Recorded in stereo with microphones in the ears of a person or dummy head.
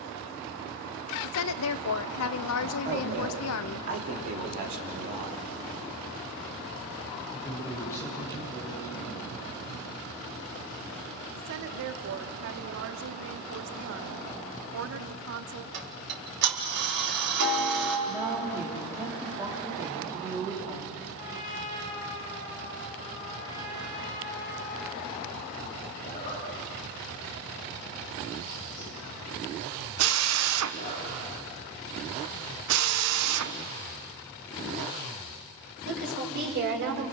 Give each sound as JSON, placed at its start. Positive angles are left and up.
{"t": 1.2, "sound": "a woman speaking", "side_deg": 80, "distance_m": 0.9}
{"t": 2.9, "sound": "a man speaking", "side_deg": -45, "distance_m": 4.0}
{"t": 7.3, "sound": "a man speaking", "side_deg": 15, "distance_m": 7.5}
{"t": 11.4, "sound": "a woman speaking", "side_deg": -70, "distance_m": 1.2}
{"t": 15.7, "sound": "ticking", "side_deg": -60, "distance_m": 4.5}
{"t": 18.1, "sound": "a woman speaking", "side_deg": -20, "distance_m": 3.5}
{"t": 21.1, "sound": "a trumpet", "side_deg": 30, "distance_m": 7.0}
{"t": 26.0, "sound": "a zipper", "side_deg": 30, "distance_m": 10.0}
{"t": 30.0, "sound": "a drill", "side_deg": -80, "distance_m": 1.3}
{"t": 35.9, "sound": "a woman speaking", "side_deg": -55, "distance_m": 5.0}